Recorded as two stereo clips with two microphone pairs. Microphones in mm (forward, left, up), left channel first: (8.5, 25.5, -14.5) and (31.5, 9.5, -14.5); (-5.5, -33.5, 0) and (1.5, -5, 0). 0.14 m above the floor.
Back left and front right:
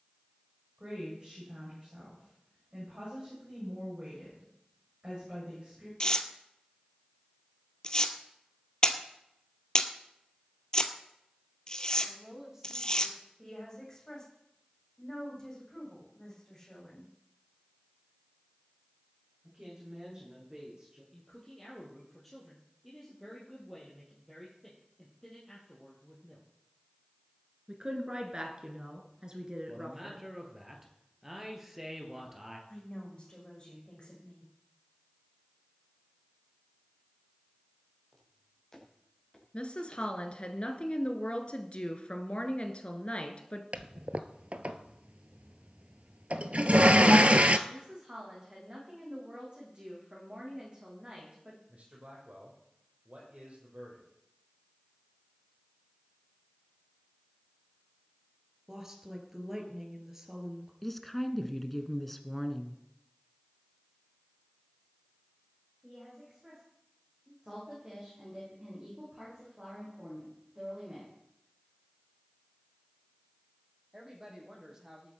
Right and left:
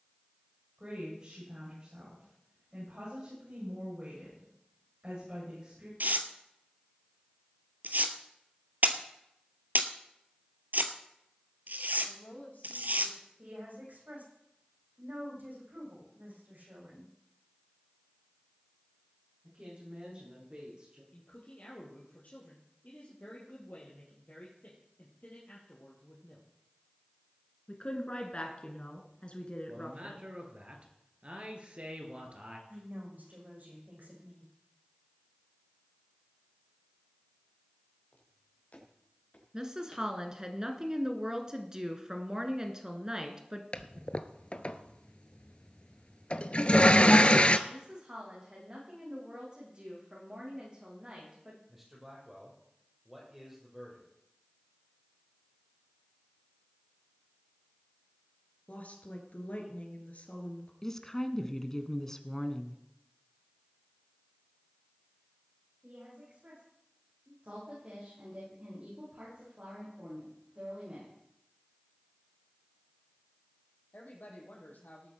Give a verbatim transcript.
grave she found herself, and positively more weighted, as by the experience The role of Caesar. He has expressed no disapproval, Mister Sherwin. I can't imagine a Bates job. In cooking arrowroot for children, it is a very good way to make it very thick and thin it afterwards with milk. We couldn't ride back, you know, as we did at For a Rufford. matter of that, I say what I... I know Mister Rosier thinks of me. Missus Holland had nothing in the world to do from morning until night, but Missus Holland had nothing in the world to do from morning until night, but Mister Blackwell, what is the verdict? Lost like the lightning in the sullen... It is kind of you to give me this warning. He has expressed... Salt the fish and dip in equal parts of flour and corn meal. Thoroughly mix. Everybody wonders how he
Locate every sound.
0.8 s a woman speaking: 15° left, 9 m
6.0 s tearing paper: 80° left, 1.1 m
12.1 s a woman speaking: 105° right, 6.5 m
13.4 s a woman speaking: 75° left, 7.5 m
19.4 s a woman speaking: 30° left, 8 m
21.1 s a man speaking: 135° right, 3.5 m
27.7 s a woman speaking: 80° right, 2 m
29.7 s a man speaking: 35° left, 2.5 m
32.7 s a woman speaking: 85° left, 6 m
38.1 s footsteps: 135° right, 3.5 m; by 40.5 s 155° right, 6 m
39.5 s a woman speaking: 135° left, 1.8 m
43.7 s a toilet flushing: 60° right, 0.8 m
47.7 s a woman speaking: 15° left, 7.5 m
51.7 s a man speaking: 5° right, 5.5 m
58.7 s a woman speaking: 110° right, 2.5 m
60.8 s a woman speaking: 145° right, 1.1 m
65.8 s a woman speaking: 40° left, 8.5 m
67.4 s a woman speaking: 35° left, 8.5 m
73.9 s a woman speaking: 110° right, 5 m